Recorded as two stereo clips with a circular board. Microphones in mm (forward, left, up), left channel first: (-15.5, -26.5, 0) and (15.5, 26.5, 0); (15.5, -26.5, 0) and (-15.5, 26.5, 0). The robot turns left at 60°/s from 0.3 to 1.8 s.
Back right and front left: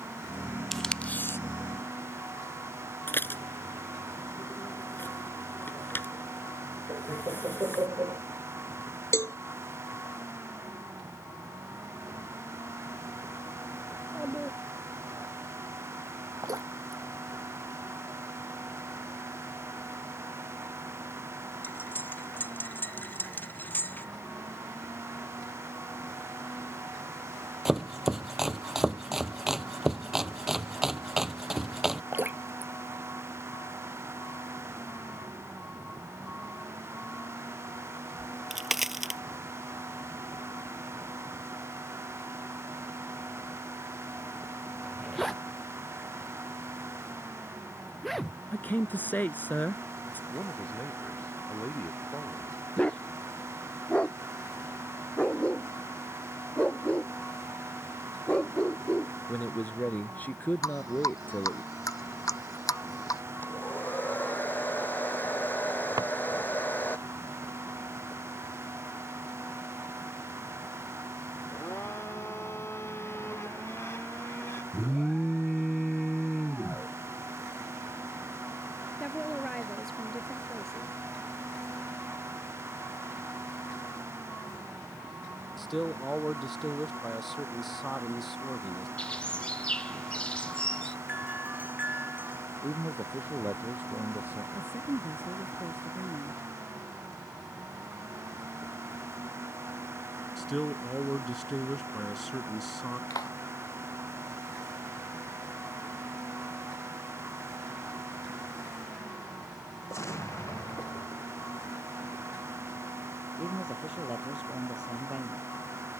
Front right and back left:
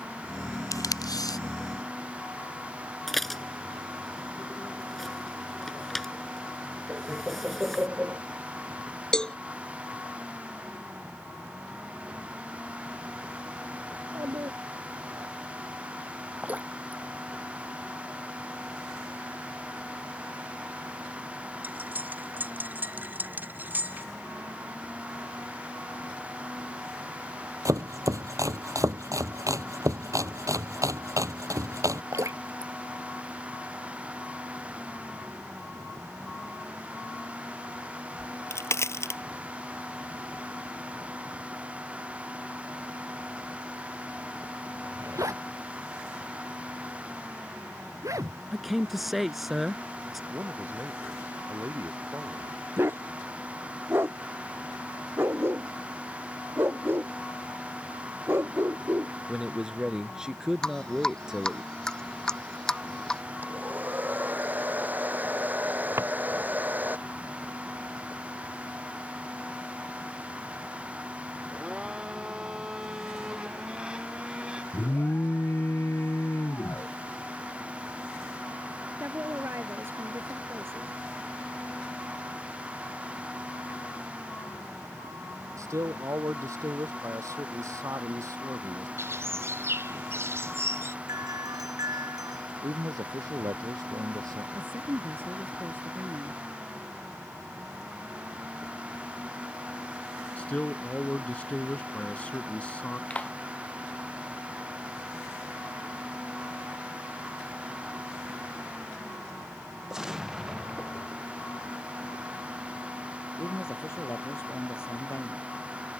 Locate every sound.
0.7 s tape being pulled: 30° right; by 1.4 s 75° right
3.1 s dishes clattering: 145° right
6.9 s laughter: 60° left
9.1 s a cowbell: 135° right
13.9 s a child speaking: 145° left
16.4 s dripping: 55° left
21.6 s cutlery clinking: straight behind
27.6 s chopping: 140° left
32.1 s dripping: 110° left
38.2 s a crack: 25° right
44.8 s a zipper: 150° left
48.5 s a man speaking: 155° right
50.3 s a man speaking: 175° left
52.8 s a dog barking: 170° left
59.3 s a man speaking: 170° right
60.6 s dripping: 140° right
63.4 s a hair dryer: straight behind
66.0 s a drawer: 70° left
71.5 s a blender: 165° right
74.7 s an alarm: 40° right
79.0 s a woman speaking: 155° left
85.6 s a man speaking: 150° left
89.0 s a bird: 165° left
91.1 s a doorbell: 120° left
92.6 s a man speaking: 120° left
94.5 s a woman speaking: 90° left
100.4 s a man speaking: 30° right
103.1 s a clap: 130° right
109.9 s an explosion: 160° right
113.4 s a man speaking: 15° right